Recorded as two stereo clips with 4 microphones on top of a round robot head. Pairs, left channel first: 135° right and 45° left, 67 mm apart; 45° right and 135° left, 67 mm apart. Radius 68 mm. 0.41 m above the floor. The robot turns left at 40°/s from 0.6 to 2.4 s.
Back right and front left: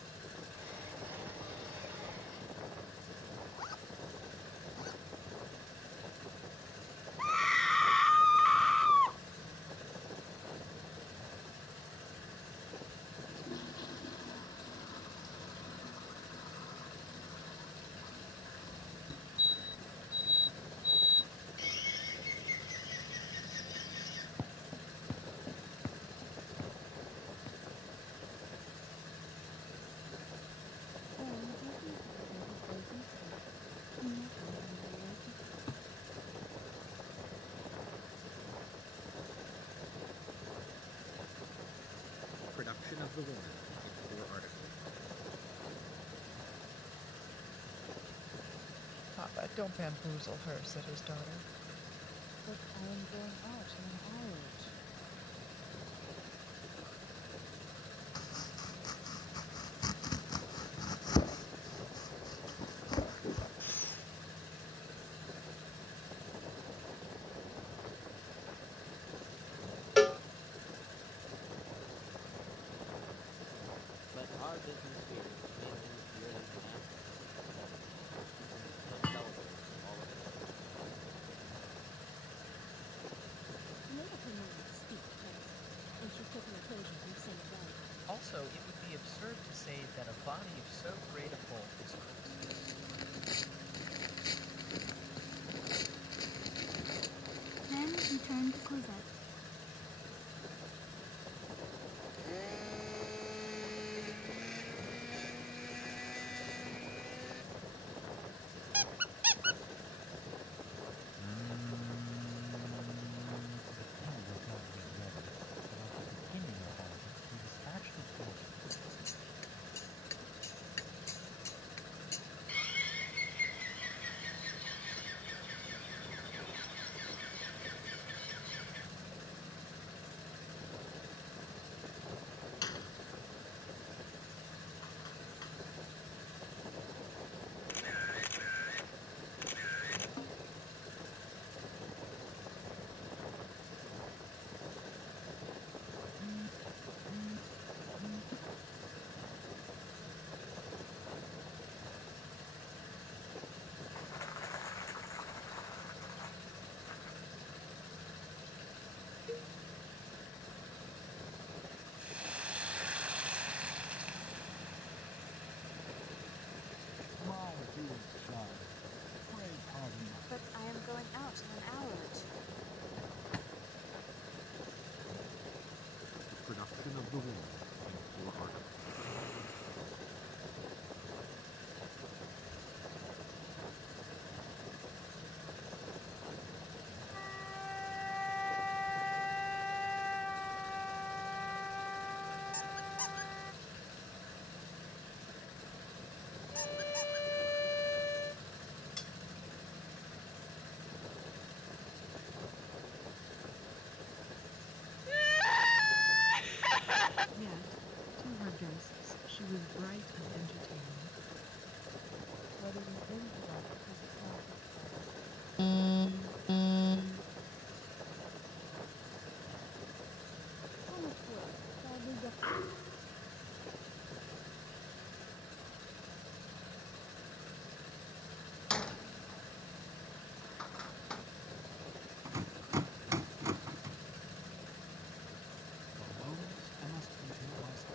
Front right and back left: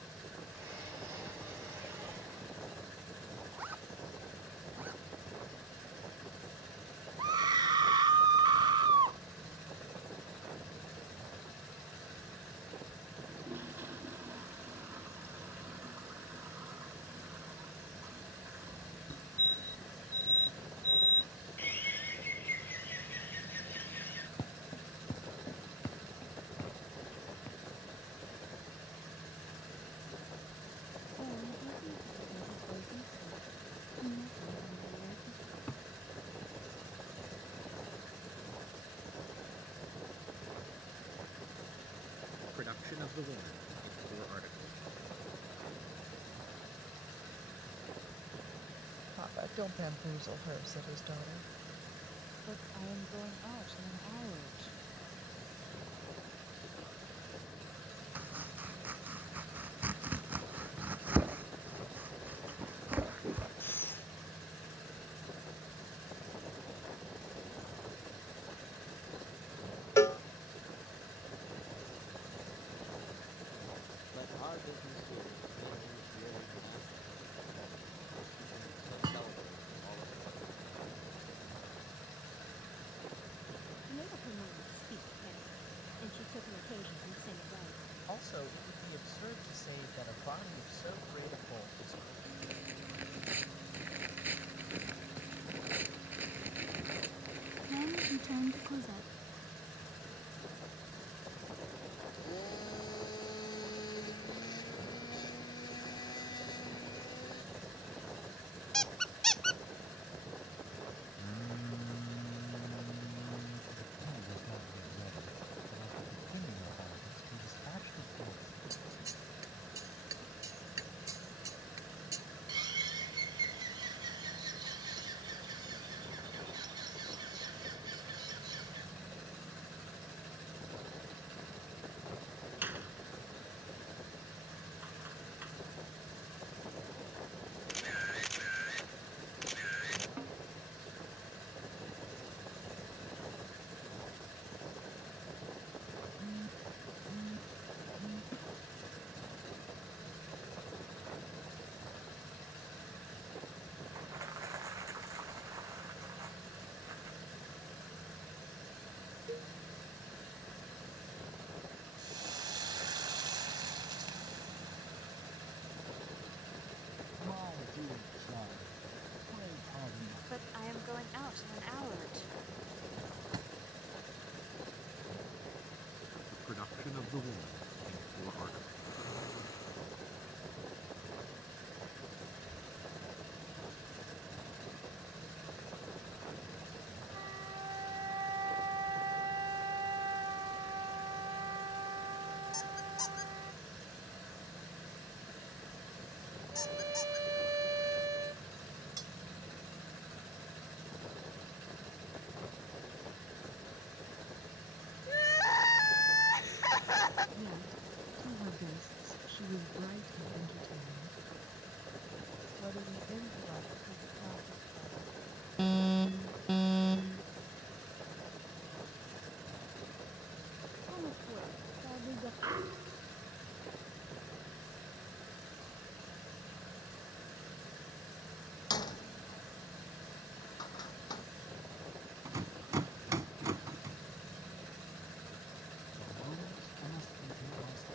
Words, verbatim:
Production of the woman in poor article. Papa, don't bamboozle her, said his daughter. But I am going out in an hour. Our business here mainly is merely monastic, and it's so celibate for all of us. She made up her mind to speak carefully, and she took her occasionally say away. Also, it would be absurd to say that a body of so great a bulk is Then he turned to Cosette. But I am going out in an hour or two. Production of the woman in poor article. She was bright and entertaining. Whether the intellect was classified. Thomas Wood, sadly deaf.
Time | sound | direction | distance
3.5 | a zipper | 160° right | ?
7.2 | a scream | 140° left | ?
13.3 | a toilet flushing | 165° right | ?
19.1 | a fire alarm | 105° right | ?
21.6 | a bird | 105° right | ?
24.4 | footsteps | 25° right | ?
31.2 | a woman speaking | 75° right | ?
35.4 | a cupboard door | 110° right | ?
42.4 | a man speaking | straight behind | ?
49.2 | a woman speaking | 140° left | ?
52.5 | a woman speaking | 140° right | ?
58.1 | chopping | 160° right | ?
63.6 | breathing | 85° right | ?
70.0 | a cowbell | 45° right | ?
74.2 | a man speaking | 75° right | ?
79.0 | a thud | 150° left | ?
83.9 | a woman speaking | 110° right | ?
88.1 | a man speaking | 50° right | ?
92.2 | tearing paper | 160° right | ?
97.7 | a woman speaking | 160° left | ?
102.1 | a blender | 55° right | ?
108.7 | a squeak | 25° left | ?
111.2 | singing | 80° right | ?
113.7 | a man speaking | 80° right | ?
118.7 | scissors | 175° left | ?
122.5 | a bird | 155° left | ?
132.6 | a door slam | 165° right | ?
137.7 | a camera shutter | 125° right | ?
140.2 | a snare drum | 160° right | ?
146.2 | a phone buzzing | 110° left | ?
148.3 | a snare drum | 100° right | ?
153.9 | crushing | straight behind | ?
159.3 | a cowbell | 115° left | ?
162.0 | frying | 115° left | ?
167.2 | a man speaking | 160° left | ?
170.3 | a woman speaking | 155° right | ?
173.0 | a drawer | 150° left | ?
176.3 | a man speaking | 105° right | ?
178.8 | snoring | 80° right | ?
182.3 | a child speaking | 165° right | ?
187.1 | a flute | 145° left | ?
192.5 | a squeak | 65° right | ?
196.5 | a violin | 175° left | ?
199.0 | cutlery clinking | 145° left | ?
205.1 | crying | 60° right | ?
207.4 | a woman speaking | 145° left | ?
212.6 | a woman speaking | 130° right | ?
215.6 | an alarm | 130° right | ?
220.9 | a woman speaking | 170° right | ?
222.4 | a clunk | 175° left | ?
228.7 | a door slam | 60° right | ?
232.2 | a rattle | 90° left | ?
236.0 | a man speaking | 50° right | ?